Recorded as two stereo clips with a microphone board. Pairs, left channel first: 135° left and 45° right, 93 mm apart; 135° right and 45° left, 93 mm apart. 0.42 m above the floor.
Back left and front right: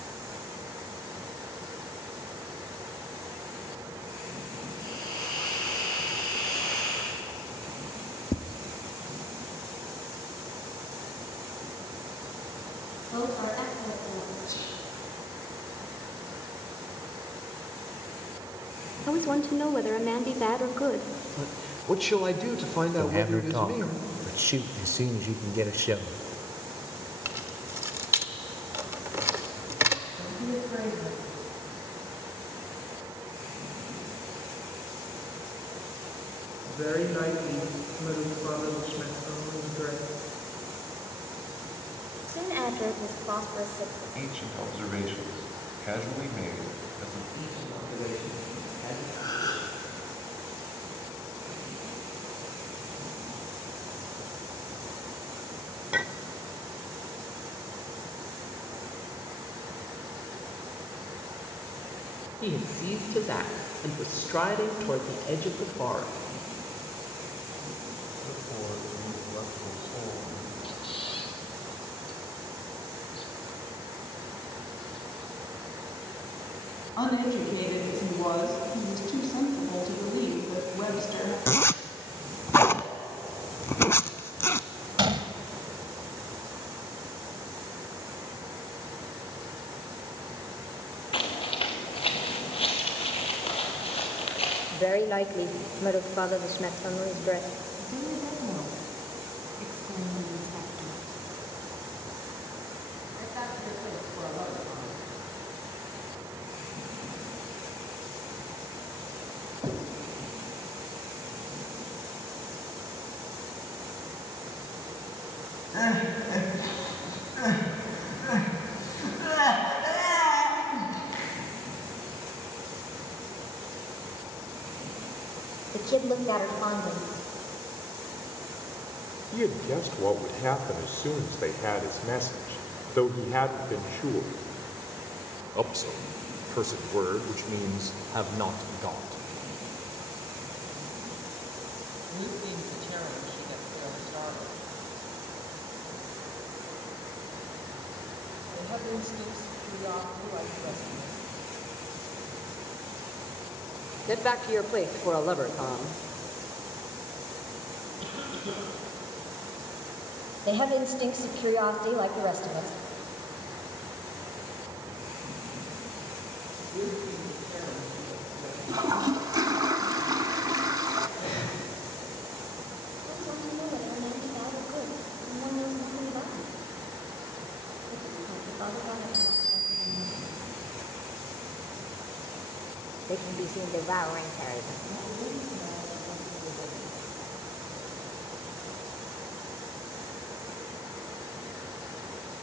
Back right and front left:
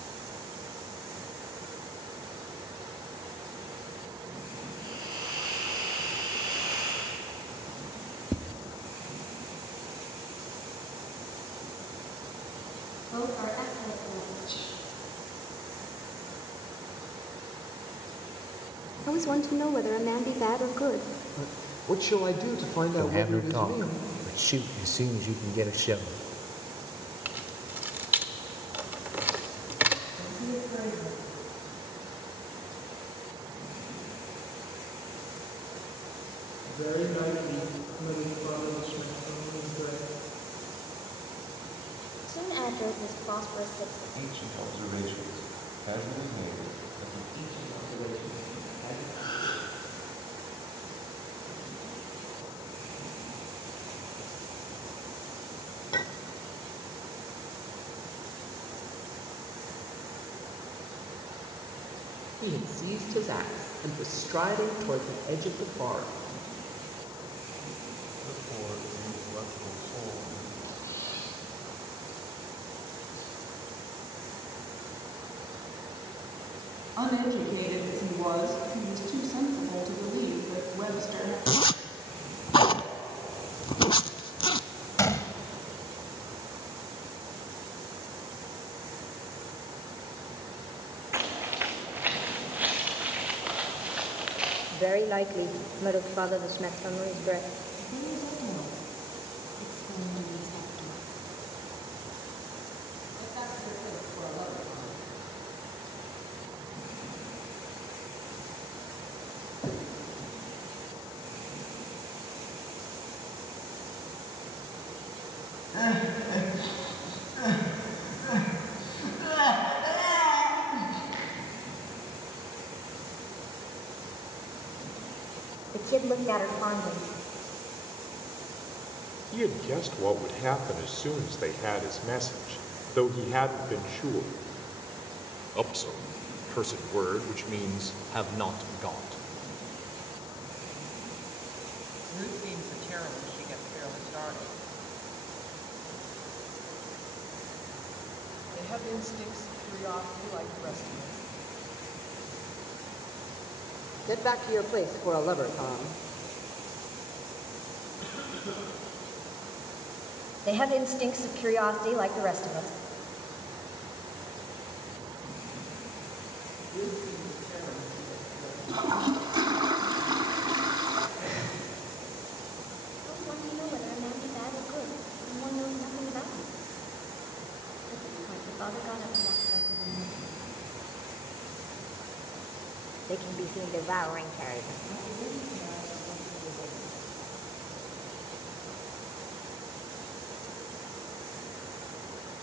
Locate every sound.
4.8 s a hiss: 90° left, 6 m
8.3 s tapping: 140° left, 1.6 m
13.1 s a woman speaking: 175° left, 4 m
14.5 s whispering: 170° right, 4 m
19.1 s a woman speaking: 160° right, 1.1 m
21.4 s a man speaking: 135° right, 1.3 m
23.0 s a man speaking: 5° left, 1.0 m
27.2 s keys jangling: 10° right, 0.9 m
30.2 s a woman speaking: 20° left, 3 m
36.7 s a woman speaking: 150° right, 4.5 m
42.3 s a woman speaking: 105° right, 1.9 m
44.1 s a man speaking: 35° left, 2.5 m
47.3 s a man speaking: 170° right, 7.5 m
49.1 s a gasp: 175° right, 3 m
55.9 s a clink: 115° right, 0.5 m
62.4 s a woman speaking: 80° left, 1.6 m
68.2 s a man speaking: 110° left, 2.5 m
70.6 s a squeak: 160° left, 2.5 m
77.0 s a woman speaking: 95° left, 4 m
81.5 s a zipper: 160° right, 0.6 m
85.0 s a gunshot: 80° right, 0.9 m
91.1 s footsteps: 105° left, 1.7 m; by 94.6 s 125° left, 5 m
94.7 s a woman speaking: 90° left, 1.0 m
97.8 s a woman speaking: 115° right, 3 m
103.2 s a man speaking: 15° left, 2.5 m
109.6 s knocking: 85° right, 2.5 m
115.7 s crying: 170° right, 4 m
121.1 s a finger snap: 90° left, 9 m
125.7 s a woman speaking: 170° left, 2 m
129.3 s a man speaking: 145° left, 1.3 m
135.6 s a man speaking: 50° right, 1.1 m
142.1 s a woman speaking: 30° right, 2 m
148.6 s a woman speaking: 50° right, 2 m
154.1 s a man speaking: 155° right, 1.1 m
158.0 s a cough: 70° right, 7.5 m
160.5 s a woman speaking: 35° right, 1.8 m
166.7 s a woman speaking: 75° right, 7 m
168.7 s a toilet flushing: 5° left, 0.9 m
171.2 s breathing: 115° left, 8.5 m
173.1 s a woman speaking: 65° right, 2.5 m
179.1 s a bicycle bell: 30° right, 9 m
183.1 s a woman speaking: 165° left, 1.0 m
184.9 s a woman speaking: 45° right, 6 m